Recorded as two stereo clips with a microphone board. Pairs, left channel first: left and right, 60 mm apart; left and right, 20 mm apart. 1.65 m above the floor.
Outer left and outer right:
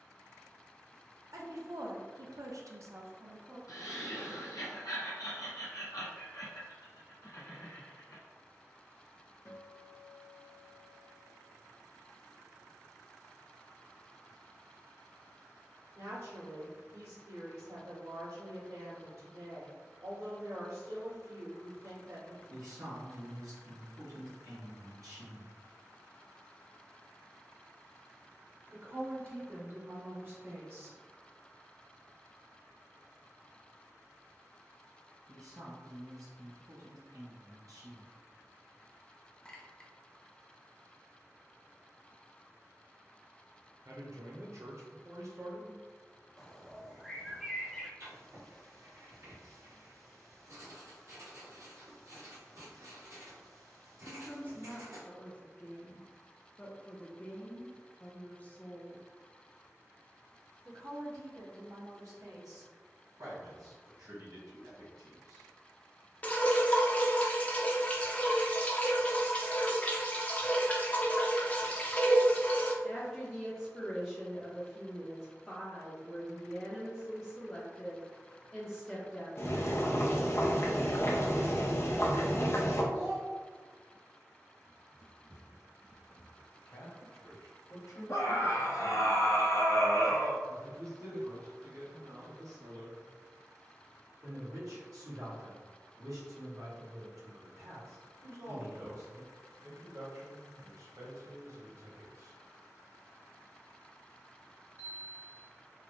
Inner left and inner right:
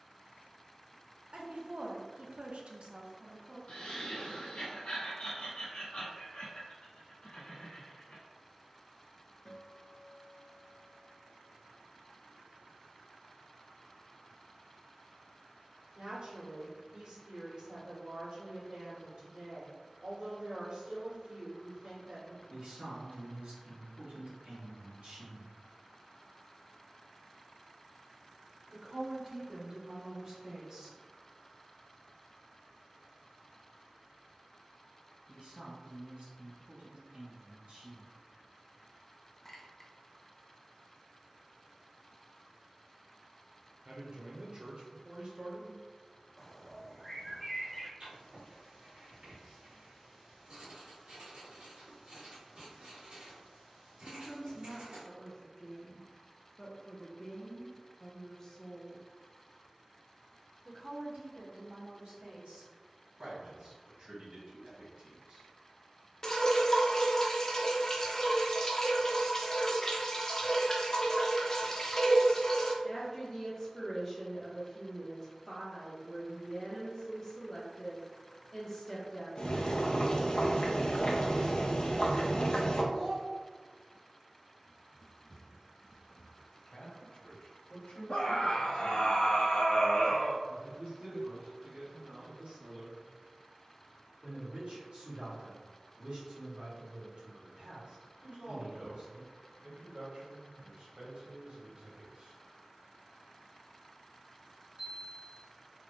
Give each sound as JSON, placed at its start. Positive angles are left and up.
{"t": 1.3, "sound": "a woman speaking", "side_deg": -60, "distance_m": 0.9}
{"t": 3.7, "sound": "laughter", "side_deg": 75, "distance_m": 1.4}
{"t": 9.4, "sound": "a guitar", "side_deg": 45, "distance_m": 1.0}
{"t": 15.9, "sound": "a woman speaking", "side_deg": -65, "distance_m": 1.8}
{"t": 22.5, "sound": "a man speaking", "side_deg": -80, "distance_m": 2.0}
{"t": 28.7, "sound": "a woman speaking", "side_deg": -40, "distance_m": 1.2}
{"t": 35.3, "sound": "a man speaking", "side_deg": -80, "distance_m": 1.6}
{"t": 39.5, "sound": "a clink", "side_deg": 15, "distance_m": 0.5}
{"t": 43.9, "sound": "a man speaking", "side_deg": -50, "distance_m": 0.9}
{"t": 46.4, "sound": "a bird", "side_deg": 5, "distance_m": 0.6}
{"t": 48.0, "sound": "writing", "side_deg": -65, "distance_m": 1.7}
{"t": 54.1, "sound": "a woman speaking", "side_deg": 25, "distance_m": 0.6}
{"t": 60.6, "sound": "a woman speaking", "side_deg": -85, "distance_m": 1.9}
{"t": 63.2, "sound": "a man speaking", "side_deg": -70, "distance_m": 1.7}
{"t": 66.2, "sound": "dripping", "side_deg": 25, "distance_m": 0.6}
{"t": 72.8, "sound": "a woman speaking", "side_deg": 10, "distance_m": 0.7}
{"t": 79.4, "sound": "boiling", "side_deg": 50, "distance_m": 0.5}
{"t": 82.9, "sound": "a child speaking", "side_deg": -70, "distance_m": 2.0}
{"t": 84.7, "sound": "running footsteps", "side_deg": -20, "distance_m": 2.0}
{"t": 86.7, "sound": "a man speaking", "side_deg": 60, "distance_m": 1.0}
{"t": 88.1, "sound": "a scream", "side_deg": 60, "distance_m": 1.1}
{"t": 90.5, "sound": "a man speaking", "side_deg": -70, "distance_m": 1.3}
{"t": 94.2, "sound": "a man speaking", "side_deg": -70, "distance_m": 1.7}
{"t": 98.2, "sound": "a man speaking", "side_deg": -55, "distance_m": 1.2}
{"t": 104.8, "sound": "a chime", "side_deg": -40, "distance_m": 1.7}